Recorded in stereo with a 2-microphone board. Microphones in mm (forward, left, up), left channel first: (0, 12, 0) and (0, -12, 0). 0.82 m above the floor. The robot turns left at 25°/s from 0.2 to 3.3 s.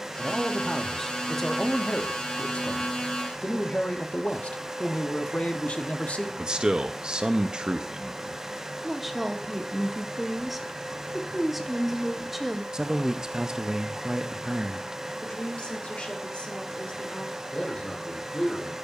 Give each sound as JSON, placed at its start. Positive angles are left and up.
{"t": 0.2, "sound": "a man speaking", "azimuth_deg": -170, "distance_m": 1.1}
{"t": 6.4, "sound": "a man speaking", "side_deg": -35, "distance_m": 0.9}
{"t": 8.8, "sound": "a woman speaking", "side_deg": -5, "distance_m": 1.0}
{"t": 12.7, "sound": "a man speaking", "side_deg": -25, "distance_m": 0.7}
{"t": 15.2, "sound": "a woman speaking", "side_deg": 50, "distance_m": 2.5}
{"t": 17.5, "sound": "a man speaking", "side_deg": 40, "distance_m": 2.0}